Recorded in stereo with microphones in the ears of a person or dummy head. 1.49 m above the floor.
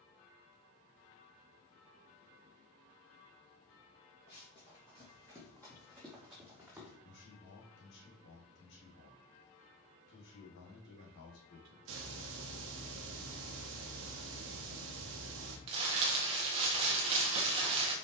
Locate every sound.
4.3 s running footsteps: 35° left (ahead or behind), 2 m; by 6.9 s 15° right (ahead or behind), 3 m
7.0 s a man speaking: 65° left (ahead or behind), 2.5 m
11.8 s a hiss: 80° right, 1.3 m
15.7 s crumpling: 40° right (ahead or behind), 1.4 m